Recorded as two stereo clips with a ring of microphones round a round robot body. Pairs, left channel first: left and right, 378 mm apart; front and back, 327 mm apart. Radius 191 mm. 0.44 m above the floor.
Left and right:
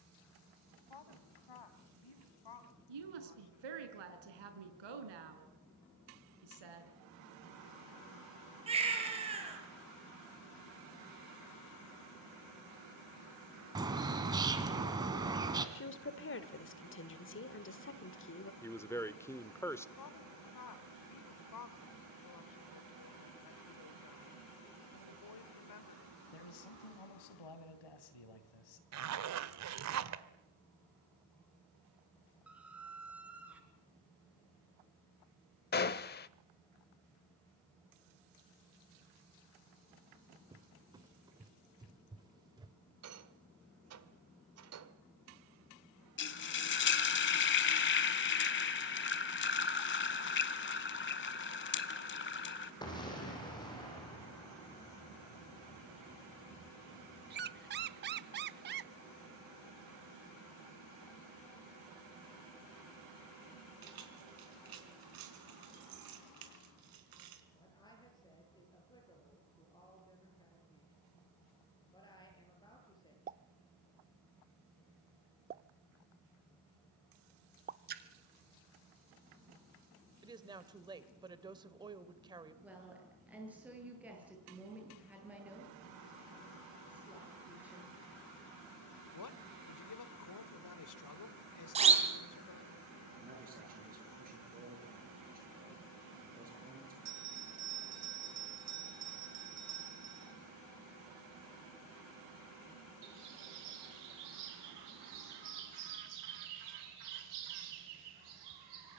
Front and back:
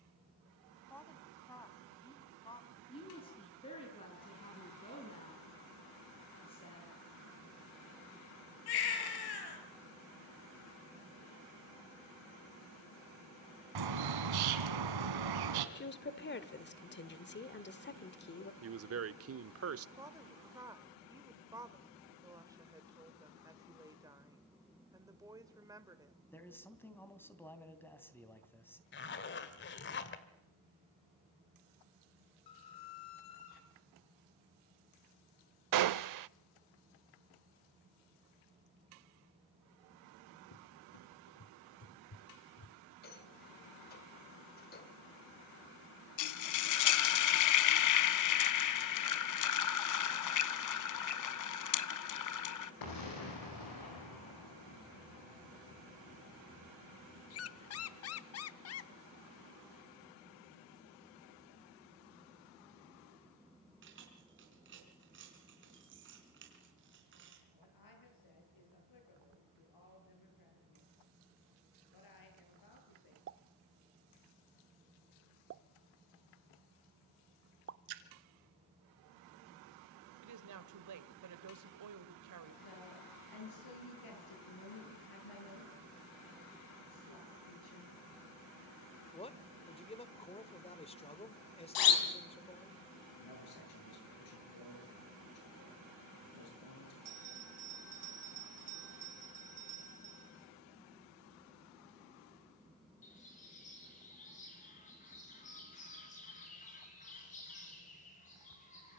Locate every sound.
0.9 s a woman speaking: 85° left, 3.5 m; by 3.9 s 70° left, 4.5 m
2.9 s a woman speaking: 75° right, 5 m
8.7 s a baby crying: 15° right, 5.5 m
13.8 s a bird: 170° right, 2 m
15.8 s a woman speaking: 45° left, 1.7 m
18.6 s a man speaking: 170° left, 1.0 m
20.0 s a woman speaking: 105° left, 1.6 m
26.3 s a man speaking: 85° left, 3 m
28.9 s a zipper: 55° right, 1.6 m
32.5 s a squeak: 5° right, 3.5 m
35.7 s a gunshot: 155° left, 0.7 m
40.5 s a cupboard door: 15° right, 1.5 m
43.0 s a rattle: 55° right, 1.8 m
46.2 s frying: 30° left, 0.8 m
52.8 s an explosion: 10° left, 6.5 m
57.3 s a squeak: 35° right, 0.6 m
63.8 s keys jangling: 120° right, 4 m
67.5 s a man speaking: 10° left, 9 m
73.3 s a pop: 150° right, 0.6 m
77.9 s a splash: 155° right, 1.8 m
80.2 s a woman speaking: 165° right, 2 m
82.6 s a woman speaking: 5° right, 9.5 m
89.1 s a man speaking: 70° left, 1.7 m
91.8 s a siren: 15° right, 3.5 m
93.2 s a man speaking: 25° right, 8.5 m
97.0 s a bell: 140° right, 6 m
103.0 s a bird: 70° right, 5 m